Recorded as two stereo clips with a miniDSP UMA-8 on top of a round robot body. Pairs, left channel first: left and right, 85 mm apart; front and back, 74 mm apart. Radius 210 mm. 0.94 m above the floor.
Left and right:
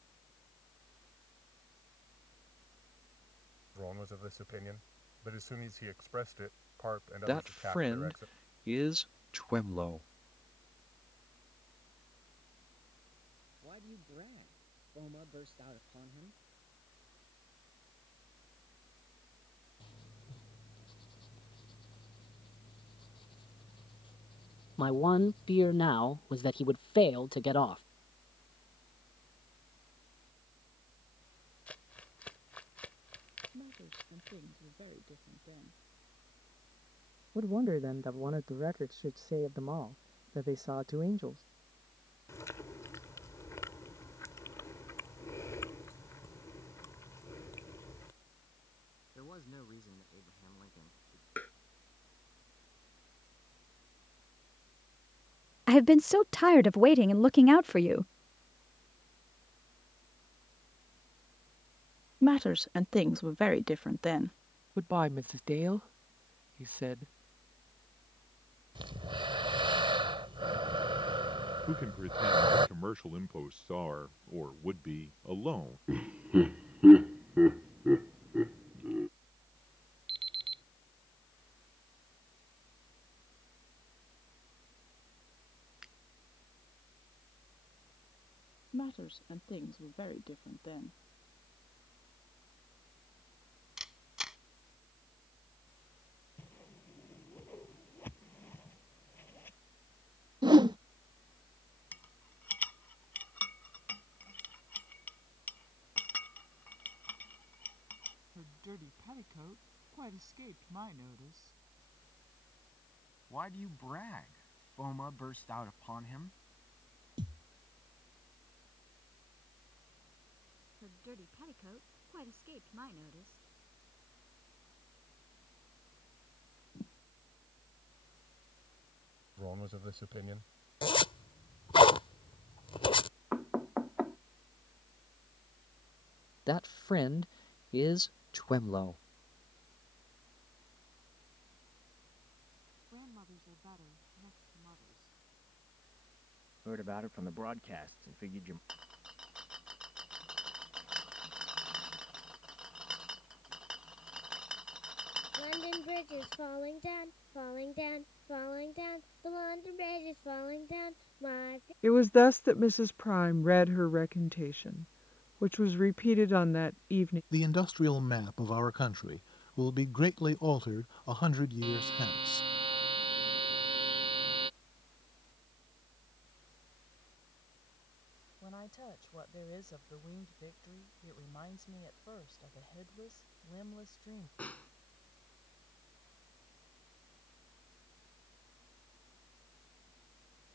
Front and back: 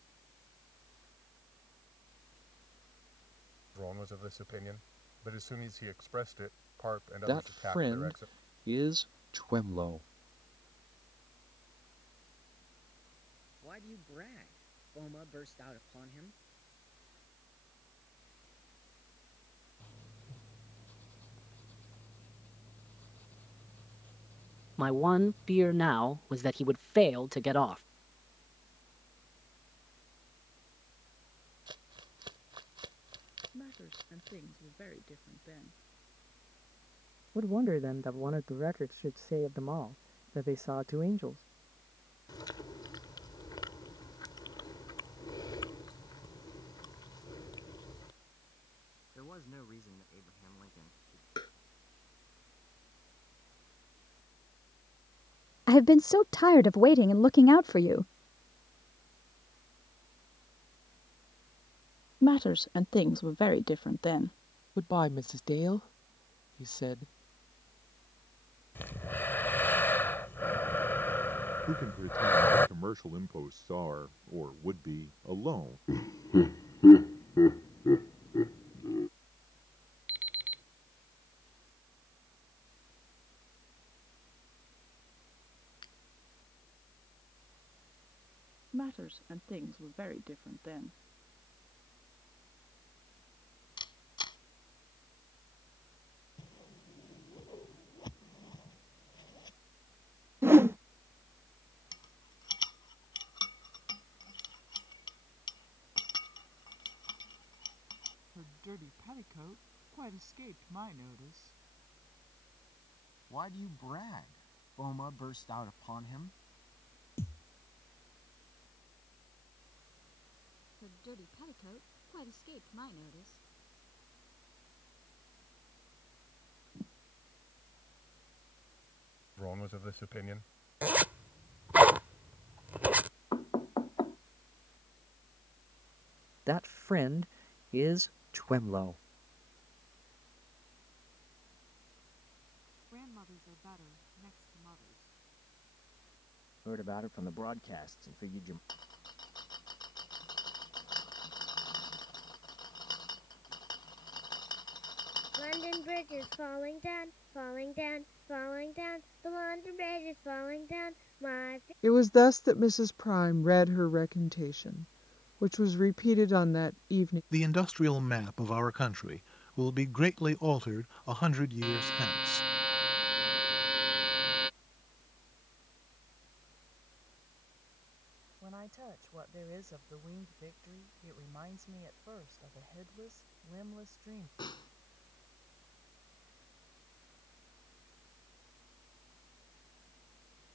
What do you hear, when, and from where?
3.8 s a man speaking: 145° right
7.3 s a man speaking: 170° right
13.6 s a man speaking: 90° right
19.8 s writing: 70° left
24.8 s a man speaking: 90° left
31.7 s crumpling: 165° left
33.5 s a woman speaking: 85° right
37.4 s a man speaking: 130° right
42.3 s chewing: 30° left
49.1 s a man speaking: 50° left
51.4 s tapping: 20° left
55.7 s a woman speaking: straight ahead
62.2 s a woman speaking: 5° right
64.8 s a woman speaking: 20° right
68.8 s breathing: 65° right
71.7 s a man speaking: 165° right
75.9 s laughter: 15° right
80.1 s an alarm clock: 115° right
85.8 s a finger snap: 5° right
88.7 s a woman speaking: 110° left
93.8 s a camera shutter: 5° right
96.4 s a whoosh: 25° left
100.4 s a whoosh: 125° right
101.9 s a rattle: 20° left
108.3 s a woman speaking: 140° right
113.3 s a man speaking: 20° left
117.2 s a thud: 55° right
120.8 s a woman speaking: 25° right
126.8 s a thud: 115° left
129.4 s a man speaking: 65° right
130.8 s a zipper: 110° left
133.3 s knocking: 10° right
136.5 s a man speaking: 125° left
142.9 s a woman speaking: 125° right
146.7 s a man speaking: 20° right
148.7 s a rattle: 10° right
155.4 s singing: 70° left
161.8 s a woman speaking: 25° left
167.3 s a man speaking: 80° left
171.6 s a buzzer: 105° right
178.4 s a woman speaking: 130° left
184.4 s a snare drum: 15° left